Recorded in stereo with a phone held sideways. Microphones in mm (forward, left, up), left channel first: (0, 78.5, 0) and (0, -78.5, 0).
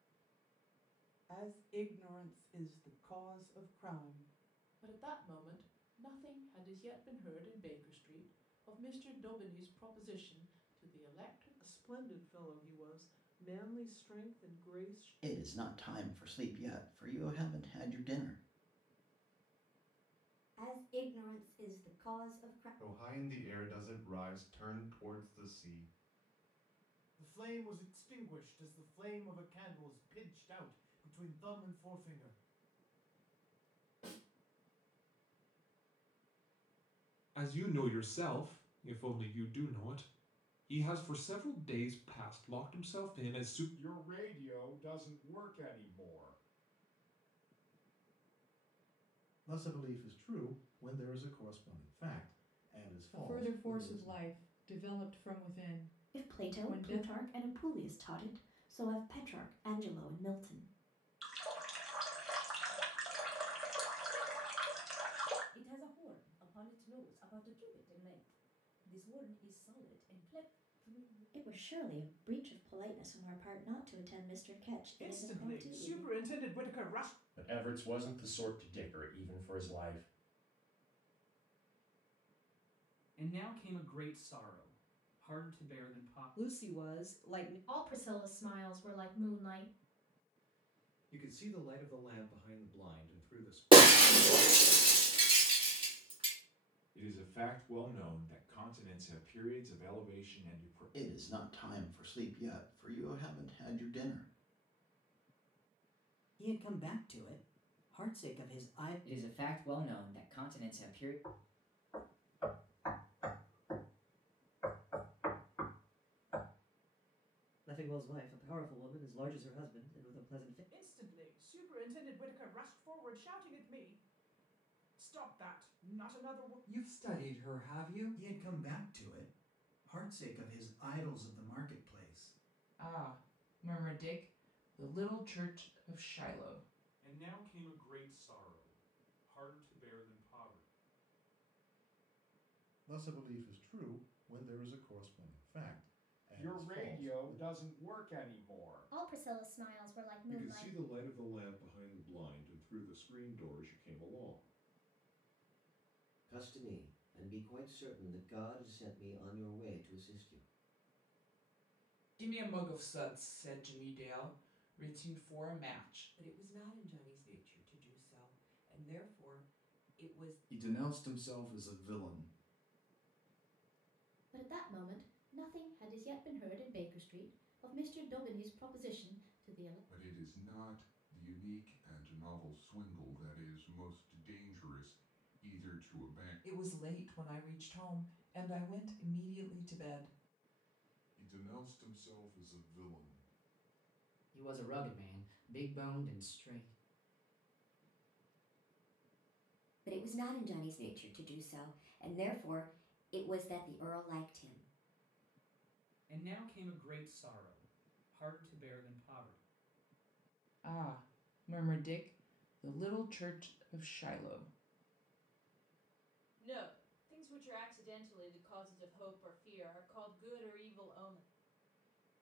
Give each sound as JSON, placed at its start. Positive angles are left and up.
{"t": 1.3, "sound": "a woman speaking", "side_deg": 35, "distance_m": 1.5}
{"t": 4.8, "sound": "a woman speaking", "side_deg": -5, "distance_m": 1.0}
{"t": 11.6, "sound": "a woman speaking", "side_deg": 10, "distance_m": 0.6}
{"t": 15.2, "sound": "a man speaking", "side_deg": -5, "distance_m": 0.7}
{"t": 20.6, "sound": "a woman speaking", "side_deg": 75, "distance_m": 2.0}
{"t": 22.8, "sound": "a man speaking", "side_deg": 35, "distance_m": 2.0}
{"t": 27.2, "sound": "a man speaking", "side_deg": 35, "distance_m": 1.7}
{"t": 34.0, "sound": "a snare drum", "side_deg": 50, "distance_m": 2.0}
{"t": 37.4, "sound": "a man speaking", "side_deg": 45, "distance_m": 0.6}
{"t": 43.8, "sound": "a man speaking", "side_deg": 55, "distance_m": 1.8}
{"t": 49.5, "sound": "a man speaking", "side_deg": 45, "distance_m": 1.2}
{"t": 53.1, "sound": "a woman speaking", "side_deg": 60, "distance_m": 0.8}
{"t": 56.1, "sound": "a woman speaking", "side_deg": 20, "distance_m": 0.9}
{"t": 61.2, "sound": "a running tap", "side_deg": 0, "distance_m": 0.6}
{"t": 65.5, "sound": "a woman speaking", "side_deg": -5, "distance_m": 1.0}
{"t": 71.3, "sound": "a woman speaking", "side_deg": -45, "distance_m": 0.7}
{"t": 75.0, "sound": "a woman speaking", "side_deg": 50, "distance_m": 0.7}
{"t": 77.4, "sound": "a man speaking", "side_deg": 85, "distance_m": 1.2}
{"t": 83.2, "sound": "a man speaking", "side_deg": 60, "distance_m": 1.5}
{"t": 86.4, "sound": "a woman speaking", "side_deg": 40, "distance_m": 0.6}
{"t": 87.7, "sound": "a woman speaking", "side_deg": 25, "distance_m": 2.0}
{"t": 91.1, "sound": "a man speaking", "side_deg": 40, "distance_m": 1.7}
{"t": 93.7, "sound": "breaking glass", "side_deg": -35, "distance_m": 0.9}
{"t": 97.0, "sound": "a man speaking", "side_deg": 35, "distance_m": 1.2}
{"t": 100.9, "sound": "a man speaking", "side_deg": 25, "distance_m": 1.0}
{"t": 106.4, "sound": "a man speaking", "side_deg": 35, "distance_m": 0.6}
{"t": 109.0, "sound": "a man speaking", "side_deg": 30, "distance_m": 0.9}
{"t": 111.2, "sound": "knocking", "side_deg": 25, "distance_m": 1.7}
{"t": 117.7, "sound": "a man speaking", "side_deg": 45, "distance_m": 1.5}
{"t": 120.7, "sound": "a woman speaking", "side_deg": -30, "distance_m": 0.8}
{"t": 126.7, "sound": "a woman speaking", "side_deg": 30, "distance_m": 1.5}
{"t": 128.2, "sound": "a man speaking", "side_deg": 85, "distance_m": 1.3}
{"t": 132.8, "sound": "a woman speaking", "side_deg": 80, "distance_m": 1.4}
{"t": 137.0, "sound": "a man speaking", "side_deg": 65, "distance_m": 2.0}
{"t": 142.9, "sound": "a man speaking", "side_deg": -60, "distance_m": 0.6}
{"t": 146.4, "sound": "a man speaking", "side_deg": 40, "distance_m": 1.6}
{"t": 148.9, "sound": "a woman speaking", "side_deg": -65, "distance_m": 0.6}
{"t": 150.3, "sound": "a man speaking", "side_deg": 40, "distance_m": 1.0}
{"t": 156.3, "sound": "a man speaking", "side_deg": 75, "distance_m": 1.9}
{"t": 162.2, "sound": "a woman speaking", "side_deg": 85, "distance_m": 1.4}
{"t": 166.2, "sound": "a woman speaking", "side_deg": 35, "distance_m": 2.0}
{"t": 170.5, "sound": "a man speaking", "side_deg": 30, "distance_m": 0.9}
{"t": 174.3, "sound": "a woman speaking", "side_deg": -65, "distance_m": 0.8}
{"t": 179.9, "sound": "a man speaking", "side_deg": 50, "distance_m": 2.0}
{"t": 186.4, "sound": "a woman speaking", "side_deg": 50, "distance_m": 1.2}
{"t": 191.2, "sound": "a man speaking", "side_deg": 65, "distance_m": 1.4}
{"t": 194.3, "sound": "a man speaking", "side_deg": 55, "distance_m": 1.0}
{"t": 199.9, "sound": "a woman speaking", "side_deg": 70, "distance_m": 0.8}
{"t": 206.1, "sound": "a man speaking", "side_deg": -65, "distance_m": 0.9}
{"t": 210.6, "sound": "a woman speaking", "side_deg": 55, "distance_m": 0.5}
{"t": 216.4, "sound": "a woman speaking", "side_deg": 50, "distance_m": 1.6}